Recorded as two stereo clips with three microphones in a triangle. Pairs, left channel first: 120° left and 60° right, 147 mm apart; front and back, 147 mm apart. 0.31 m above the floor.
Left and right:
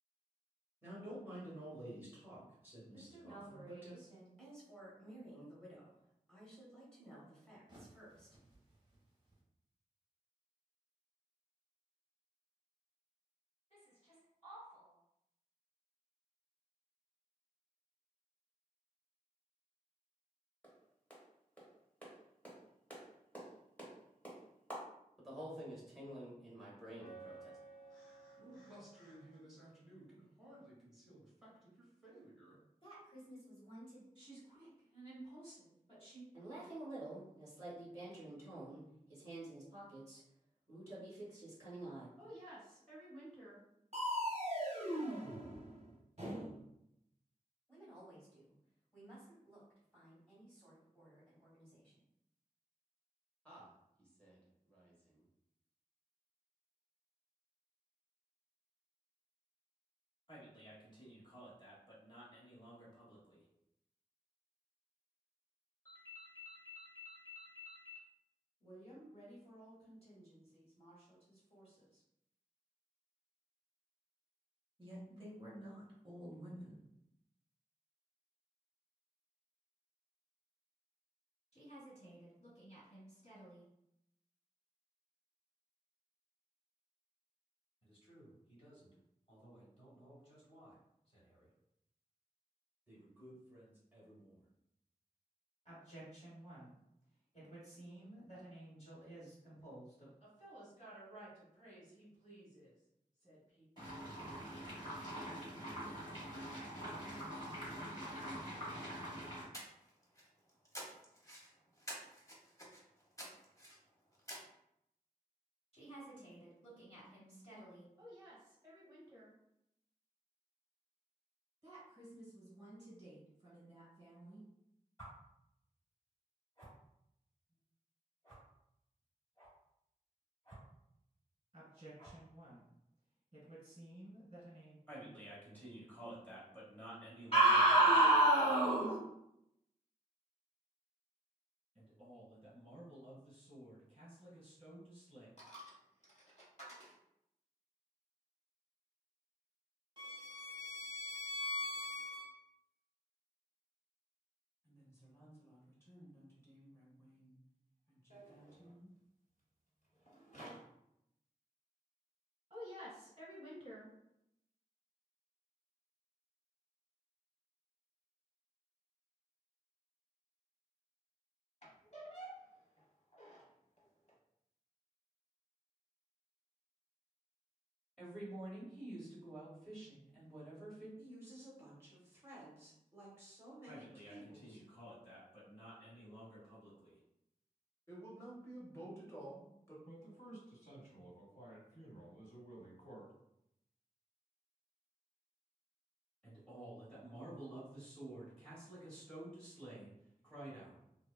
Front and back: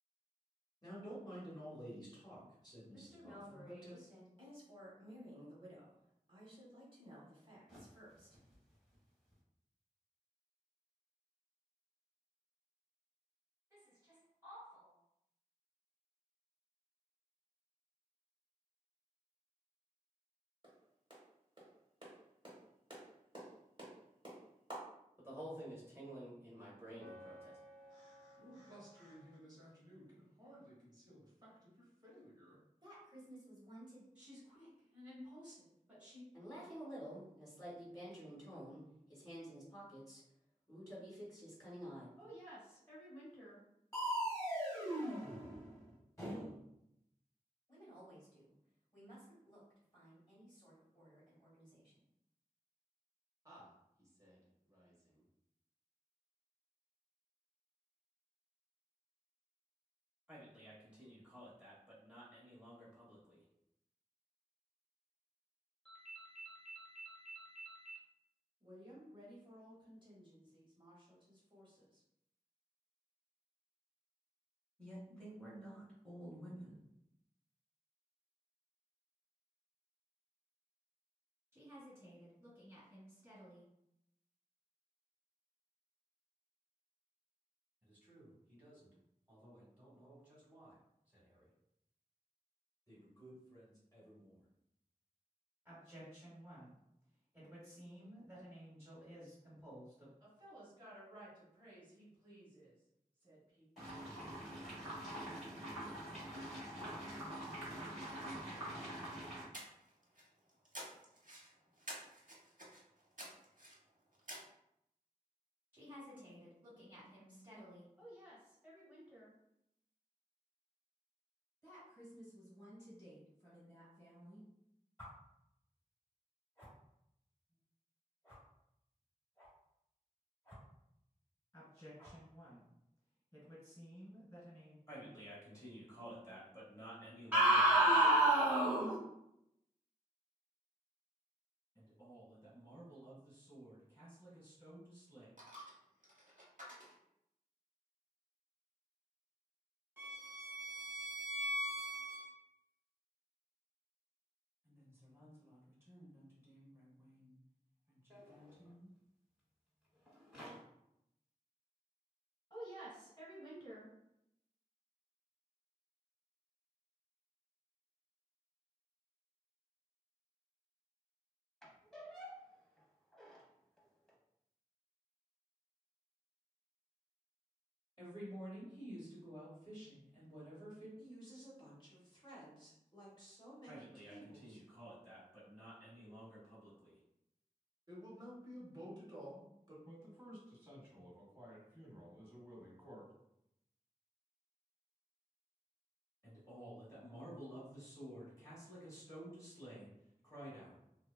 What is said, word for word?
Now, don't mind an old lady's talk, said Missus Mister Belfiore, but to... said, as for marrying the widow, I should like to know the facts first. This is just awful. But the whole thing is tingling in my brain, he protested. Your blustering here this afternoon can hardly conceal the fact of your failure. That Christmas was one to... She's quick and impulsive, but she... And laughing a little, in a slightly bantering tone, his hands in his pockets, Rouletabille fixed his cunning eye. Oh yes, every winter. Women always do. We mustn't look to find any sort of order and organization. Ah, he said, rising. Privately, I continue to call it that, but not any longer publicly. William, ready for all contingencies, marshaled his forces. Yet they were not all women. She hesitated, looking at him steadily. It is true, he doesn't. Although I don't know just why, said Harry. They were good friends evermore. Objection one. It would seem that an angel is composed of... A fellow's got a right to praise he pleases, said Pete. She hesitated, looking at him steadily. Oh yes, every winter. That Christmas was one to date from in that family. Objection one. It would seem that an angel... Privately, I continue to call it that, but not any longer... Ow! And all in that marble of the sword, cast like a stone to slay. And then Sir Lancelot returned unto Dame Bragwaine, and she found him... Oh yes, every winter. Every morning he used to go out fishing, and whatever fit... He uses a bunch of threads, like so many Privately, cables. I continue to call it that, but not any longer publicly. It will not be a boat at all, but... But the first essential of a quiet funeral is a willing corpse. And all at that marvel of the sword, cast like a stone to slay, cried out,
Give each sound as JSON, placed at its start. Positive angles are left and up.
{"t": 0.8, "sound": "a man speaking", "azimuth_deg": 0, "distance_m": 1.2}
{"t": 2.9, "sound": "a woman speaking", "azimuth_deg": 100, "distance_m": 1.3}
{"t": 4.4, "sound": "a woman speaking", "azimuth_deg": -155, "distance_m": 1.1}
{"t": 7.7, "sound": "a bird", "azimuth_deg": -90, "distance_m": 0.8}
{"t": 13.7, "sound": "a woman speaking", "azimuth_deg": 120, "distance_m": 1.9}
{"t": 20.6, "sound": "a clap", "azimuth_deg": -165, "distance_m": 0.8}
{"t": 25.2, "sound": "a man speaking", "azimuth_deg": -150, "distance_m": 0.9}
{"t": 27.0, "sound": "a bell", "azimuth_deg": 30, "distance_m": 1.2}
{"t": 28.4, "sound": "a man speaking", "azimuth_deg": -145, "distance_m": 1.1}
{"t": 32.8, "sound": "a woman speaking", "azimuth_deg": 140, "distance_m": 1.1}
{"t": 34.1, "sound": "a woman speaking", "azimuth_deg": 100, "distance_m": 1.9}
{"t": 36.3, "sound": "a woman speaking", "azimuth_deg": -30, "distance_m": 0.9}
{"t": 42.2, "sound": "a woman speaking", "azimuth_deg": 45, "distance_m": 1.4}
{"t": 43.9, "sound": "crushing", "azimuth_deg": -60, "distance_m": 0.8}
{"t": 47.7, "sound": "a woman speaking", "azimuth_deg": 40, "distance_m": 1.7}
{"t": 53.5, "sound": "a woman speaking", "azimuth_deg": -175, "distance_m": 0.9}
{"t": 60.3, "sound": "a man speaking", "azimuth_deg": 105, "distance_m": 1.0}
{"t": 65.8, "sound": "a ringtone", "azimuth_deg": 80, "distance_m": 0.7}
{"t": 68.6, "sound": "a woman speaking", "azimuth_deg": 140, "distance_m": 1.2}
{"t": 74.8, "sound": "a woman speaking", "azimuth_deg": -80, "distance_m": 1.0}
{"t": 81.5, "sound": "a woman speaking", "azimuth_deg": 115, "distance_m": 1.9}
{"t": 87.8, "sound": "a man speaking", "azimuth_deg": 105, "distance_m": 1.8}
{"t": 92.9, "sound": "a man speaking", "azimuth_deg": -5, "distance_m": 1.2}
{"t": 95.7, "sound": "a man speaking", "azimuth_deg": 110, "distance_m": 1.4}
{"t": 100.2, "sound": "a woman speaking", "azimuth_deg": 125, "distance_m": 1.7}
{"t": 103.8, "sound": "boiling", "azimuth_deg": 90, "distance_m": 1.5}
{"t": 109.5, "sound": "breathing", "azimuth_deg": -175, "distance_m": 0.6}
{"t": 115.7, "sound": "a woman speaking", "azimuth_deg": 105, "distance_m": 1.8}
{"t": 118.0, "sound": "a woman speaking", "azimuth_deg": -105, "distance_m": 0.9}
{"t": 121.6, "sound": "a woman speaking", "azimuth_deg": -35, "distance_m": 1.6}
{"t": 125.0, "sound": "a whoosh", "azimuth_deg": 60, "distance_m": 1.4}
{"t": 131.5, "sound": "a man speaking", "azimuth_deg": -50, "distance_m": 1.3}
{"t": 134.9, "sound": "a man speaking", "azimuth_deg": 50, "distance_m": 1.0}
{"t": 137.3, "sound": "a scream", "azimuth_deg": 110, "distance_m": 1.9}
{"t": 141.8, "sound": "a man speaking", "azimuth_deg": -50, "distance_m": 1.3}
{"t": 145.4, "sound": "a dropped coin", "azimuth_deg": 155, "distance_m": 0.7}
{"t": 150.0, "sound": "a violin", "azimuth_deg": -110, "distance_m": 0.5}
{"t": 154.6, "sound": "a woman speaking", "azimuth_deg": 145, "distance_m": 1.0}
{"t": 158.1, "sound": "a drawer", "azimuth_deg": 95, "distance_m": 1.0}
{"t": 162.5, "sound": "a woman speaking", "azimuth_deg": -45, "distance_m": 1.3}
{"t": 171.6, "sound": "a squeak", "azimuth_deg": 85, "distance_m": 0.6}
{"t": 178.0, "sound": "a woman speaking", "azimuth_deg": 35, "distance_m": 1.3}
{"t": 181.0, "sound": "a woman speaking", "azimuth_deg": -5, "distance_m": 1.0}
{"t": 183.7, "sound": "a man speaking", "azimuth_deg": 115, "distance_m": 1.5}
{"t": 187.9, "sound": "a man speaking", "azimuth_deg": 165, "distance_m": 0.9}
{"t": 189.8, "sound": "a man speaking", "azimuth_deg": 110, "distance_m": 1.5}
{"t": 196.2, "sound": "a man speaking", "azimuth_deg": 45, "distance_m": 1.4}